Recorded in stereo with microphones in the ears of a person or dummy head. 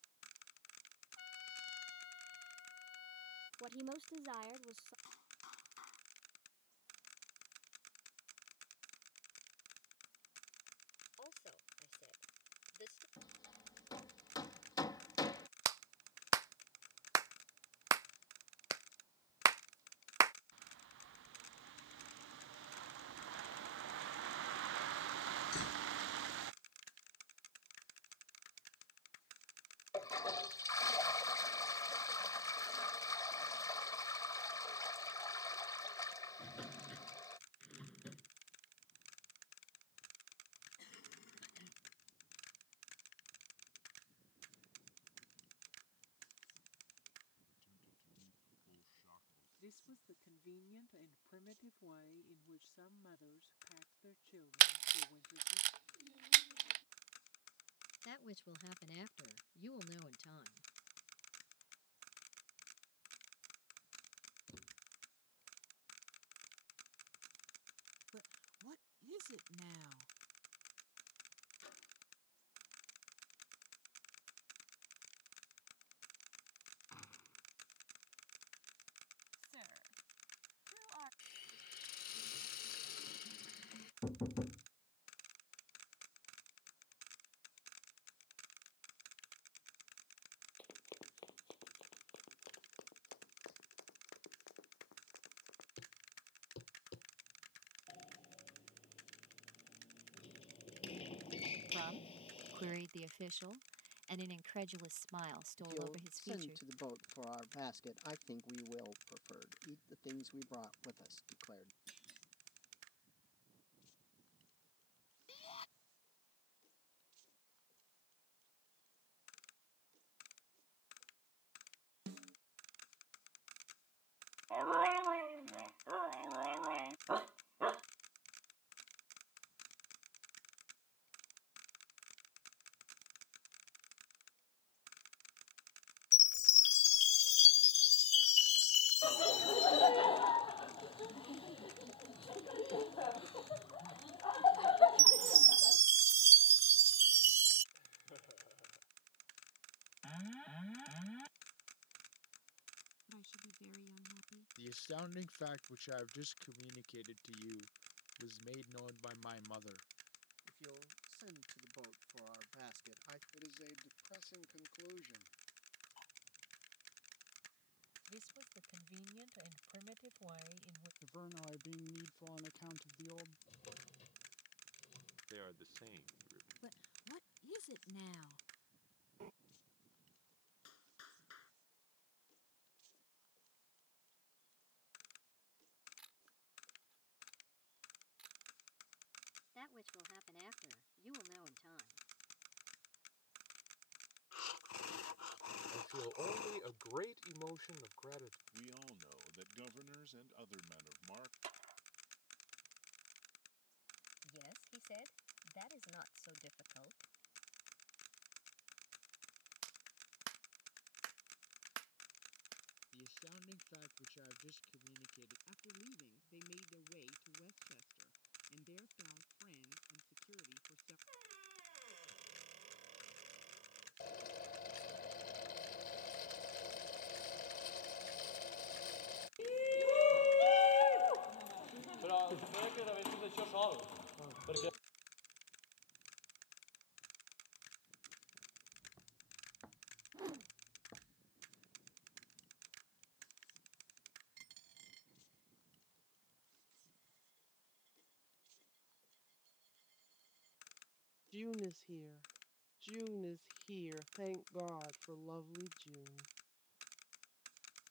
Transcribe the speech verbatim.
What he most desired was so also, I said, this This was the convenient and primitive way in which some mothers packed their children for winter. That which will happen after, you will know in time. But what is it now? From? Queried the official, and an incredulous smile stole You'll over his features. Send to the boat for our basket. I think we will prefer to eat the things we brought with us, declared. The astounding fact which I have just communicated to you was made known by my mother. If you'll send to the boat for our basket, I... It is a depressing conclusion. This was the convenient and primitive way in which the Vernoi being needful on account of the old... They are the same, Ruby. But what is it now? That which will happen after, you will know in time. I feel only a great emotion of gratitude. We all know that governors and other men of mark... Yes, he said, that is not so difficult. The astounding fact which I have just communicated. After leaving, they made their way to Westchester, and there found friends and security for several... Però non è che era venuto io solo, perché... June is here. June is here. Thank God for lovely June.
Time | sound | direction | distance
1.2 | a trumpet | 80° left | ?
3.6 | a woman speaking | 30° right (ahead or behind) | ?
5.0 | a clap | 65° left (ahead or behind) | ?
11.2 | a woman speaking | 45° left (ahead or behind) | ?
13.2 | hammering | 20° left (ahead or behind) | ?
15.7 | a clap | 20° right (ahead or behind) | ?
20.5 | a bird | 60° right (ahead or behind) | ?
25.5 | a door slam | 80° left | ?
29.9 | a toilet flushing | 20° left (ahead or behind) | ?
36.4 | a drawer | 5° left (ahead or behind) | ?
40.8 | a cough | 55° left (ahead or behind) | ?
47.4 | a man speaking | 85° left | ?
49.6 | a woman speaking | 60° left (ahead or behind) | ?
54.6 | a camera shutter | 45° right (ahead or behind) | ?
58.0 | a woman speaking | 60° left (ahead or behind) | ?
64.5 | a thud | 20° left (ahead or behind) | ?
68.1 | a woman speaking | 65° right (ahead or behind) | ?
71.6 | a microwave | 75° left (ahead or behind) | ?
76.9 | a gunshot | 15° left (ahead or behind) | ?
79.4 | a woman speaking | 25° right (ahead or behind) | ?
81.2 | a hiss | 50° left (ahead or behind) | ?
84.0 | knocking | 10° left (ahead or behind) | ?
90.6 | running footsteps | 5° left (ahead or behind) | ?
95.8 | a thud | 60° left (ahead or behind) | ?
97.9 | a sliding door | 35° left (ahead or behind) | ?
101.7 | a woman speaking | 35° right (ahead or behind) | ?
105.6 | a man speaking | 20° left (ahead or behind) | ?
111.9 | a clunk | 5° right (ahead or behind) | ?
115.3 | a shout | 35° left (ahead or behind) | ?
122.1 | a snare drum | 50° right (ahead or behind) | ?
124.5 | a dog barking | 15° right (ahead or behind) | ?
136.1 | a chime | 35° left (ahead or behind) | ?
139.0 | laughter | 30° left (ahead or behind) | ?
145.0 | a chime | 15° right (ahead or behind) | ?
147.7 | laughter | 40° left (ahead or behind) | ?
150.0 | an alarm | 5° left (ahead or behind) | ?
153.1 | a woman speaking | 90° left | ?
154.6 | a man speaking | 75° left (ahead or behind) | ?
160.4 | a man speaking | 60° right (ahead or behind) | ?
163.3 | a man speaking | 50° left (ahead or behind) | ?
166.0 | cutlery clinking | 40° left (ahead or behind) | ?
168.1 | a woman speaking | 40° right (ahead or behind) | ?
171.0 | a man speaking | 25° left (ahead or behind) | ?
173.5 | a drawer | 40° left (ahead or behind) | ?
175.3 | a man speaking | 25° right (ahead or behind) | ?
176.6 | a woman speaking | 60° left (ahead or behind) | ?
179.2 | breathing | 45° right (ahead or behind) | ?
180.7 | a clap | 90° left | ?
186.0 | a camera shutter | 5° right (ahead or behind) | ?
189.6 | a woman speaking | 5° left (ahead or behind) | ?
194.3 | breathing | 75° left (ahead or behind) | ?
195.7 | a man speaking | 20° left (ahead or behind) | ?
198.5 | a man speaking | 40° right (ahead or behind) | ?
201.4 | a clap | 35° right (ahead or behind) | ?
204.2 | a woman speaking | 45° left (ahead or behind) | ?
209.6 | a clap | 75° right (ahead or behind) | ?
212.9 | a man speaking | 40° left (ahead or behind) | ?
215.5 | a woman speaking | 50° left (ahead or behind) | ?
221.1 | a squeak | 40° right (ahead or behind) | ?
224.0 | a drill | 50° left (ahead or behind) | ?
229.4 | a shout | 35° left (ahead or behind) | ?
234.6 | a cowbell | 35° left (ahead or behind) | ?
238.7 | footsteps | 20° right (ahead or behind) | ?
240.1 | a whoosh | 20° right (ahead or behind) | ?
244.4 | a dropped coin | 60° right (ahead or behind) | ?
251.3 | a woman speaking | centre (ahead or behind) | ?